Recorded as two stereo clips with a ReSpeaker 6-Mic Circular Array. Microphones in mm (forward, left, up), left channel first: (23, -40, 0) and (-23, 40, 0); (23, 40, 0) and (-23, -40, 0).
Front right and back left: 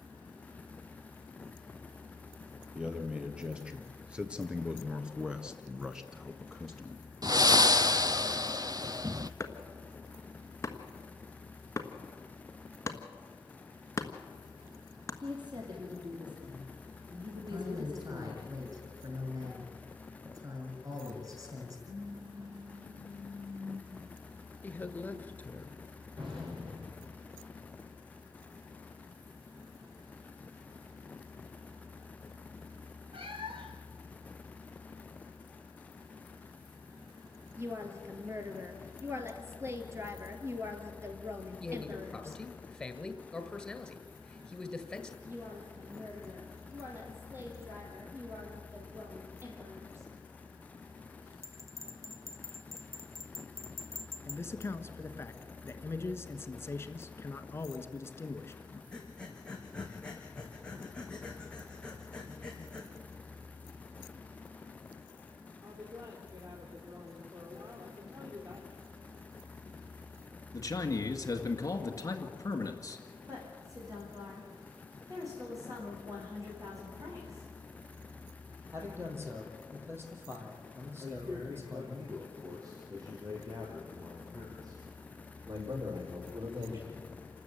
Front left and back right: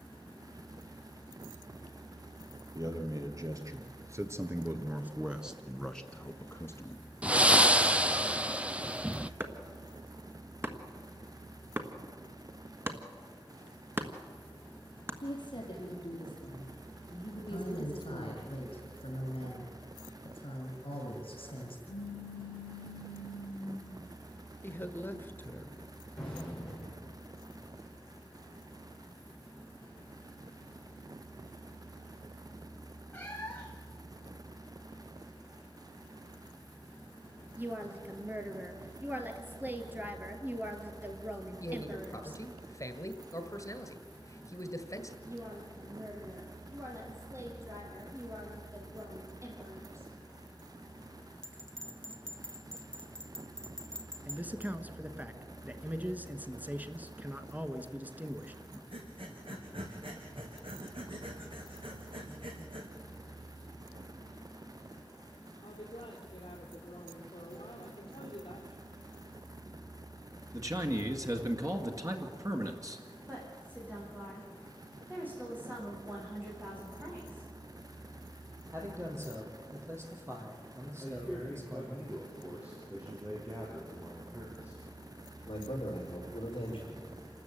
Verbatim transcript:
The other made a gesture. Said something about northwest and rushed to help a customer. He had said that he would do this thing, and he would be able to decide to wait for no man. But time always says that. He had left her. You are like a murderer. You are like a slave driver. You are like the Roman emperor. You mean property, family, or personality? He was defenseless. You are like a murderer. You are like a slave driver. You are like the Roman emperor. And this accounts for the fact that images and sensations cannot always be distinguished. The Chinese has been called the type of permanence. But, said Danglars, there is still a sum of one hundred thousand francs. Having done so, he placed a file on the stove of his apartment. Of course, they should lay gathered among the permanence. My brother-in-law will avenge you.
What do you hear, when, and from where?
2.8 s a man speaking: 165° right, 2.5 m; by 7.1 s 30° left, 1.4 m
7.2 s breathing: 165° left, 0.6 m
9.4 s chopping: 75° right, 1.4 m
15.2 s a woman speaking: 90° left, 4 m
17.5 s a man speaking: 75° left, 6.5 m
21.9 s a pop: 150° left, 7.5 m
24.6 s a woman speaking: straight ahead, 1.4 m
26.2 s an explosion: 145° left, 9 m
33.1 s a cat meowing: 130° left, 2.5 m
37.6 s a woman speaking: 175° left, 2 m
41.6 s a man speaking: 20° left, 1.5 m
45.3 s a woman speaking: straight behind, 3.5 m
51.4 s a bell: 135° left, 1.7 m
54.2 s a man speaking: 70° right, 1.1 m
58.9 s breathing: 140° right, 3 m
65.6 s a woman speaking: 75° left, 3 m
70.5 s a man speaking: 90° right, 1.9 m
73.3 s a woman speaking: 170° left, 9 m
78.7 s a man speaking: straight behind, 4 m
81.0 s a man speaking: 165° left, 4 m
85.5 s a man speaking: 90° left, 6 m